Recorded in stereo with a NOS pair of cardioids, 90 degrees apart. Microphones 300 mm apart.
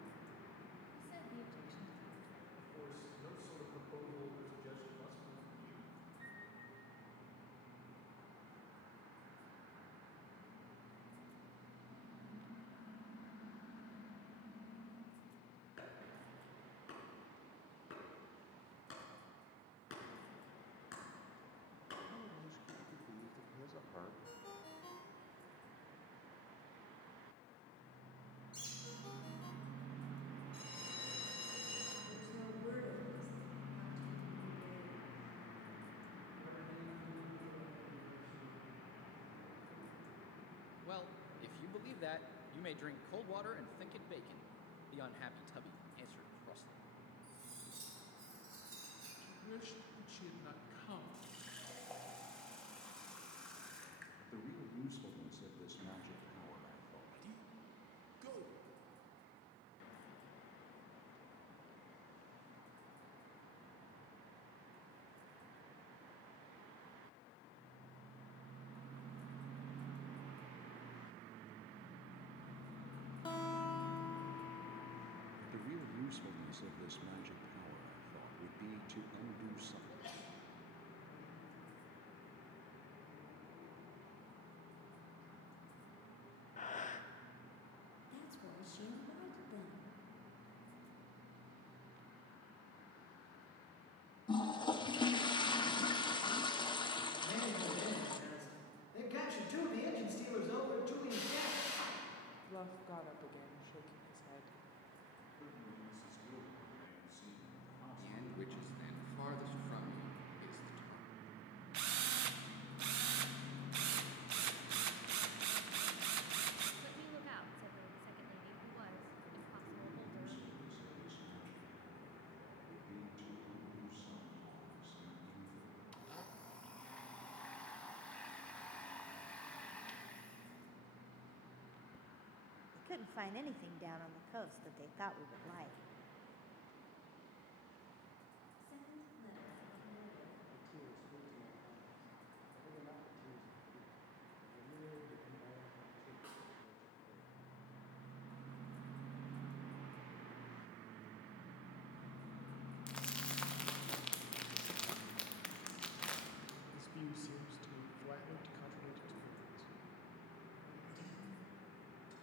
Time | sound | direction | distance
0.9 | a woman speaking | 30° left | 1.8 m
2.6 | a man speaking | 10° left | 5.5 m
6.2 | a piano | 15° right | 3.5 m
11.9 | typing on a keyboard | 5° left | 2.5 m
15.8 | chopping | 45° left | 4.5 m
22.1 | a man speaking | 10° left | 1.0 m
24.2 | a ringtone | 15° left | 1.0 m
28.5 | a bird | 15° left | 4.5 m
30.5 | a bell | 20° left | 3 m
32.1 | a woman speaking | 60° left | 4.5 m
36.4 | a man speaking | 70° right | 4 m
40.9 | a man speaking | 50° left | 0.6 m
47.2 | cutlery clinking | 50° right | 5 m
49.2 | a woman speaking | 50° left | 1.4 m
51.1 | a running tap | straight ahead | 1.4 m
54.2 | a man speaking | 10° left | 1.5 m
57.1 | a man speaking | 65° right | 1.2 m
73.2 | a guitar | 15° left | 2.0 m
75.4 | a man speaking | 35° right | 0.6 m
79.9 | a sneeze | 50° left | 2 m
86.6 | breathing | 25° left | 0.6 m
88.1 | a woman speaking | 60° left | 1.5 m
94.3 | a toilet flushing | 15° left | 0.6 m
97.2 | a man speaking | 50° left | 2.5 m
101.1 | a drill | 65° left | 2.5 m
102.5 | a woman speaking | 15° left | 1.1 m
105.4 | a man speaking | 10° left | 3 m
108.0 | a man speaking | 40° left | 1.4 m
111.7 | a drill | 70° right | 0.8 m
116.8 | a woman speaking | 50° right | 0.7 m
119.5 | a man speaking | 40° right | 3.5 m
125.9 | a blender | 5° left | 0.7 m
132.8 | a woman speaking | 10° right | 0.6 m
138.6 | a woman speaking | 50° left | 2.5 m
140.5 | a man speaking | 10° left | 1.2 m
146.2 | a snare drum | 5° right | 3.5 m
152.9 | crumpling | 5° left | 0.8 m
156.7 | a man speaking | 60° left | 1.1 m
160.8 | a man speaking | 30° left | 4 m